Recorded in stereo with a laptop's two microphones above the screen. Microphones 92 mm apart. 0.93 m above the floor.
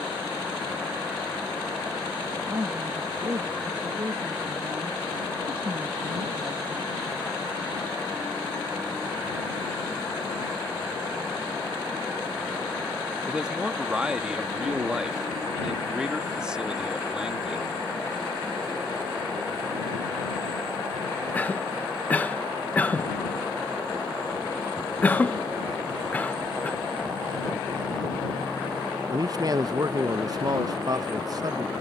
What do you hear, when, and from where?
2.5 s a woman speaking: 50° right (ahead or behind)
13.3 s a man speaking: 10° right (ahead or behind)
21.3 s a cough: 15° left (ahead or behind)
29.1 s a man speaking: 45° right (ahead or behind)